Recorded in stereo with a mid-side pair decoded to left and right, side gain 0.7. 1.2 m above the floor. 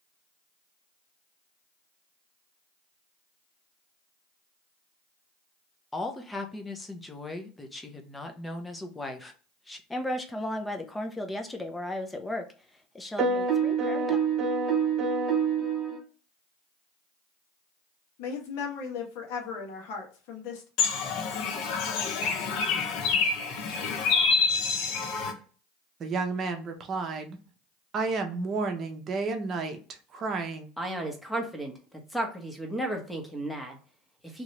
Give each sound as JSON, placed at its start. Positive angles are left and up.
{"t": 5.9, "sound": "a woman speaking", "azimuth_deg": 10, "distance_m": 0.7}
{"t": 9.9, "sound": "a woman speaking", "azimuth_deg": 10, "distance_m": 0.7}
{"t": 13.2, "sound": "a piano", "azimuth_deg": -35, "distance_m": 0.9}
{"t": 18.2, "sound": "a woman speaking", "azimuth_deg": 70, "distance_m": 1.2}
{"t": 20.8, "sound": "a bird", "azimuth_deg": 60, "distance_m": 0.7}
{"t": 26.0, "sound": "a woman speaking", "azimuth_deg": -40, "distance_m": 0.8}
{"t": 30.8, "sound": "a man speaking", "azimuth_deg": 5, "distance_m": 1.0}